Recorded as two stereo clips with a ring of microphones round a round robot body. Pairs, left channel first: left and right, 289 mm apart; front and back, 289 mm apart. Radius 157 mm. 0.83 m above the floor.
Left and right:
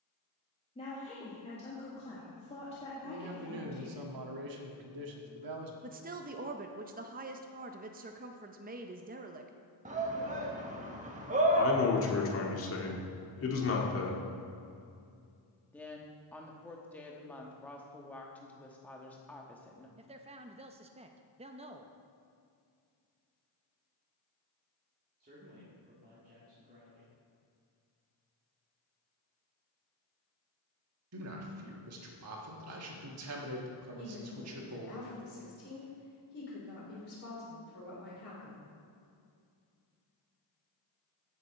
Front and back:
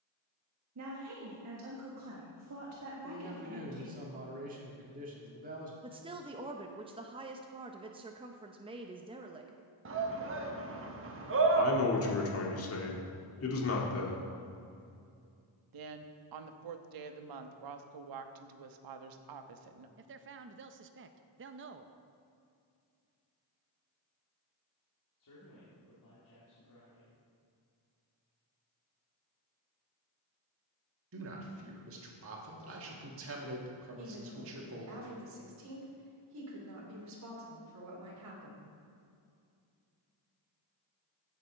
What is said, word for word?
Now, Haig and Uncle Clem thought that It back would in have the to be used in some moderation of conditions, but that was But still the orbit which the highest part of its circumference made is derelict. I know what you are trying to say. It is not that. Then, on the fourth day of the month, Roscoe walked into his father's office at noon. If they're found, they'll suspect. They'll know. "Certainly," replied Jackson proudly. Do not fear, Mister Moffat, that I shall contaminate the He premises which your reflected that after the opened. sixteenth he could not be responsible for what might happen.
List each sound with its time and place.
0.8 s a woman speaking: 160° left, 1.7 m
3.0 s a man speaking: 115° right, 1.6 m
5.8 s a woman speaking: 120° right, 0.6 m
9.8 s a shout: 150° right, 1.4 m
11.6 s a man speaking: 45° left, 1.7 m
15.7 s a woman speaking: 175° left, 1.0 m
20.0 s a man speaking: 150° right, 0.6 m
25.2 s a man speaking: 30° right, 2.5 m
31.1 s a man speaking: 130° right, 1.6 m
34.0 s a woman speaking: 150° left, 3.5 m